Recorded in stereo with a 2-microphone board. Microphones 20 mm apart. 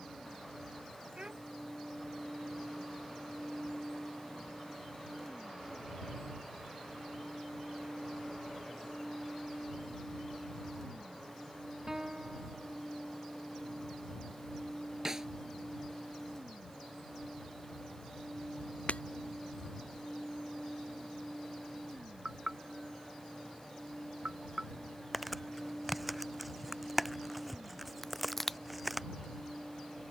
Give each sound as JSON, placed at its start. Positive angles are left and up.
{"t": 1.1, "sound": "a child speaking", "side_deg": -50}
{"t": 11.9, "sound": "a guitar", "side_deg": -25}
{"t": 15.1, "sound": "a snare drum", "side_deg": -20}
{"t": 18.9, "sound": "breaking glass", "side_deg": 90}
{"t": 22.2, "sound": "knocking", "side_deg": -50}
{"t": 25.1, "sound": "crumpling", "side_deg": -5}
{"t": 28.0, "sound": "a pop", "side_deg": 10}